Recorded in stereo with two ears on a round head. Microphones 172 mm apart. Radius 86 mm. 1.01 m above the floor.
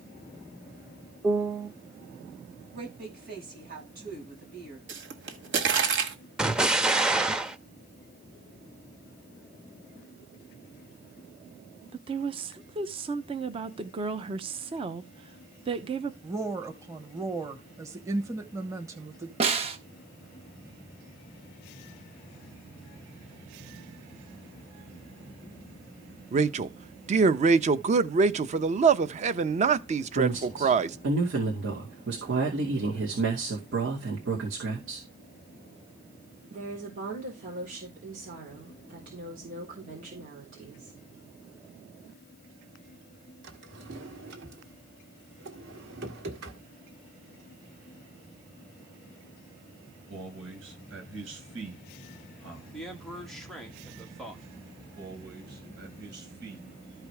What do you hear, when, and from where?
1.2 s a piano: 10° right (ahead or behind), 0.7 m
2.7 s a woman speaking: 55° right (ahead or behind), 6 m
4.9 s a pop: 65° right (ahead or behind), 1.8 m
6.4 s an explosion: 5° right (ahead or behind), 0.6 m
11.9 s a woman speaking: 30° right (ahead or behind), 0.8 m
16.2 s a woman speaking: 15° right (ahead or behind), 1.2 m
19.4 s a snare drum: 30° right (ahead or behind), 1.0 m
26.3 s a man speaking: 35° right (ahead or behind), 0.7 m
30.1 s a man speaking: 65° right (ahead or behind), 2.5 m
36.5 s a woman speaking: 45° right (ahead or behind), 4 m
43.4 s a drawer: 65° right (ahead or behind), 1.8 m
50.1 s a man speaking: 70° right (ahead or behind), 6 m
52.7 s a man speaking: centre (ahead or behind), 1.8 m
55.0 s a man speaking: 55° right (ahead or behind), 5 m